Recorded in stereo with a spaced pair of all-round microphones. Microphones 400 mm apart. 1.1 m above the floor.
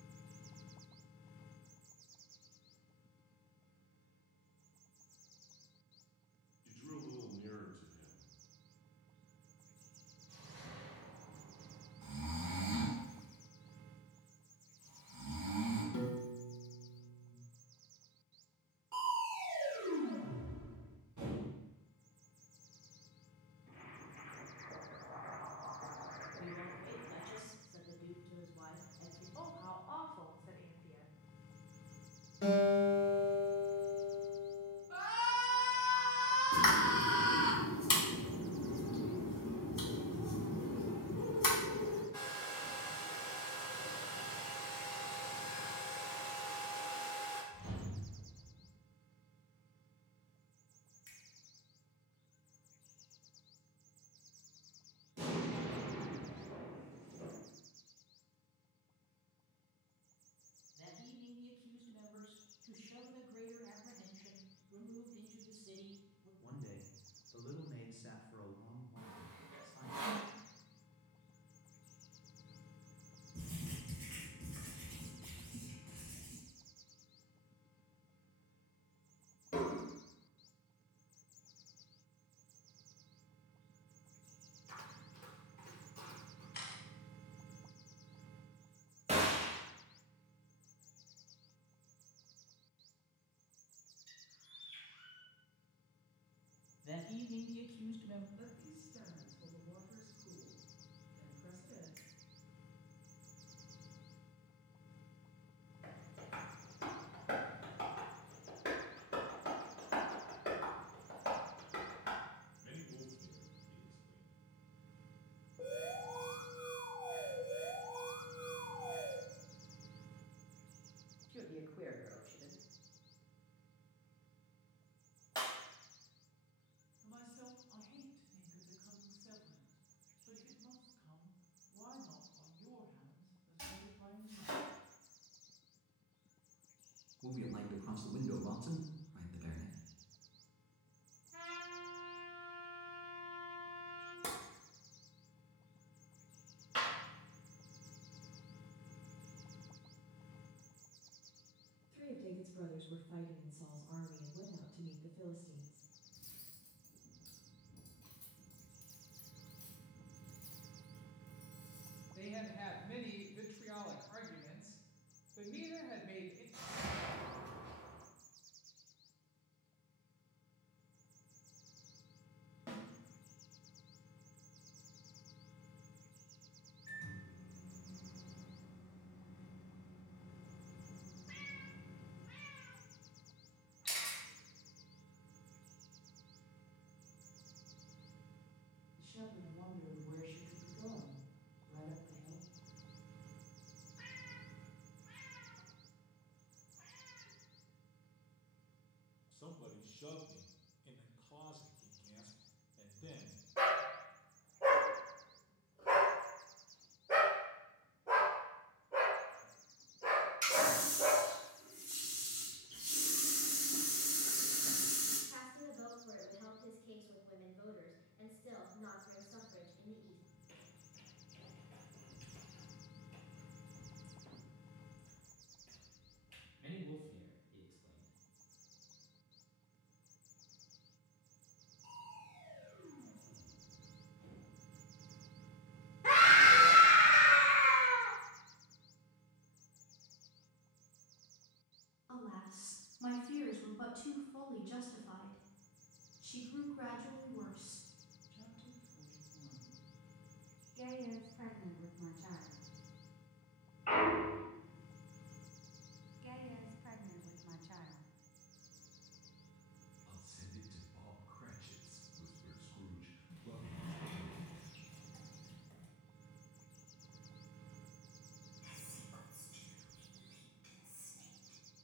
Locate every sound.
6.7 s a man speaking: 40° left (ahead or behind), 0.7 m
10.3 s a whoosh: 30° right (ahead or behind), 1.2 m
12.0 s snoring: 65° right (ahead or behind), 0.8 m
15.9 s a piano: 50° left (ahead or behind), 0.6 m
18.9 s crushing: 50° right (ahead or behind), 1.0 m
23.7 s boiling: 25° right (ahead or behind), 1.5 m
26.4 s a woman speaking: 45° left (ahead or behind), 0.6 m
29.4 s a woman speaking: 10° left (ahead or behind), 0.8 m
32.4 s a guitar: 30° left (ahead or behind), 1.1 m
34.9 s a shout: 45° right (ahead or behind), 1.2 m
36.5 s a pop: 60° left (ahead or behind), 0.6 m
42.1 s a hair dryer: 10° left (ahead or behind), 1.3 m
47.5 s a whoosh: 60° right (ahead or behind), 1.3 m
51.1 s a finger snap: 35° left (ahead or behind), 0.7 m
55.2 s an explosion: 75° right (ahead or behind), 1.2 m
60.8 s a man speaking: 70° right (ahead or behind), 1.0 m
66.4 s a man speaking: 30° left (ahead or behind), 0.6 m
69.0 s sawing: 55° right (ahead or behind), 0.6 m
73.3 s writing: 65° right (ahead or behind), 1.1 m
79.5 s dishes clattering: 20° left (ahead or behind), 0.9 m
84.7 s footsteps: 20° left (ahead or behind), 1.1 m; by 86.4 s 25° left (ahead or behind), 1.4 m
86.5 s a camera shutter: 25° left (ahead or behind), 0.6 m
89.1 s a gunshot: 20° right (ahead or behind), 0.5 m
94.1 s a bird: 35° right (ahead or behind), 1.6 m
96.8 s a man speaking: 80° left, 0.6 m
98.3 s a woman speaking: 45° right (ahead or behind), 1.0 m
102.0 s a finger snap: 60° left (ahead or behind), 0.5 m
105.8 s tapping: 25° left (ahead or behind), 1.3 m
112.6 s a man speaking: 70° right (ahead or behind), 2.0 m
115.6 s an alarm: 5° right (ahead or behind), 0.9 m
121.3 s a man speaking: 5° right (ahead or behind), 0.7 m
125.3 s breaking glass: 10° left (ahead or behind), 1.0 m
127.0 s a woman speaking: 50° right (ahead or behind), 1.2 m
133.6 s chopping: 75° right (ahead or behind), 1.8 m
137.2 s a man speaking: 45° right (ahead or behind), 0.7 m
141.3 s a trumpet: 60° right (ahead or behind), 1.9 m
144.2 s tapping: 20° left (ahead or behind), 0.7 m
146.8 s a clap: 40° right (ahead or behind), 1.1 m
151.9 s a woman speaking: 75° right (ahead or behind), 0.9 m
156.1 s cutlery clinking: 50° left (ahead or behind), 0.8 m
162.2 s a woman speaking: 5° left (ahead or behind), 0.7 m
166.5 s a whoosh: 30° right (ahead or behind), 0.5 m
172.7 s a snare drum: 5° right (ahead or behind), 1.0 m
176.9 s a microwave: 25° left (ahead or behind), 0.8 m
181.3 s a cat meowing: 5° left (ahead or behind), 0.5 m
183.8 s a camera shutter: centre (ahead or behind), 1.1 m
189.0 s a woman speaking: 40° right (ahead or behind), 1.9 m
194.0 s a cat meowing: centre (ahead or behind), 0.6 m
199.3 s a man speaking: 15° left (ahead or behind), 0.5 m
203.6 s a dog barking: 5° right (ahead or behind), 1.7 m
210.4 s a running tap: 20° right (ahead or behind), 1.4 m
215.3 s a woman speaking: 40° left (ahead or behind), 1.1 m
220.3 s a squeak: 20° right (ahead or behind), 1.4 m
226.6 s a man speaking: 60° right (ahead or behind), 1.6 m
231.8 s crushing: 50° right (ahead or behind), 1.1 m
236.0 s a scream: 20° left (ahead or behind), 0.5 m
242.1 s a woman speaking: 55° left (ahead or behind), 0.6 m
248.3 s a woman speaking: 25° left (ahead or behind), 0.9 m
250.8 s a woman speaking: 65° right (ahead or behind), 0.9 m
253.9 s a clunk: 20° left (ahead or behind), 0.8 m
256.2 s a woman speaking: 75° right (ahead or behind), 0.5 m
260.1 s a man speaking: 70° right (ahead or behind), 1.1 m
263.3 s a sliding door: 65° left (ahead or behind), 0.8 m
268.6 s whispering: 35° right (ahead or behind), 1.6 m